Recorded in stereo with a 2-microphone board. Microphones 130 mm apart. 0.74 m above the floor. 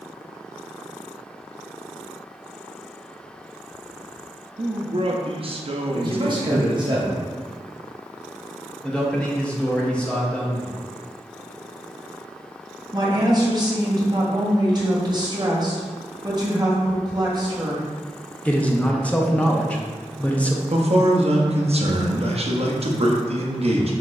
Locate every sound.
4.6 s a man speaking: 45° right (ahead or behind), 0.6 m
5.9 s a man speaking: 35° right (ahead or behind), 1.1 m
8.8 s a man speaking: 10° left (ahead or behind), 0.8 m
12.9 s a woman speaking: 30° right (ahead or behind), 1.1 m
18.4 s a man speaking: 10° left (ahead or behind), 0.5 m
20.7 s a man speaking: 50° right (ahead or behind), 0.7 m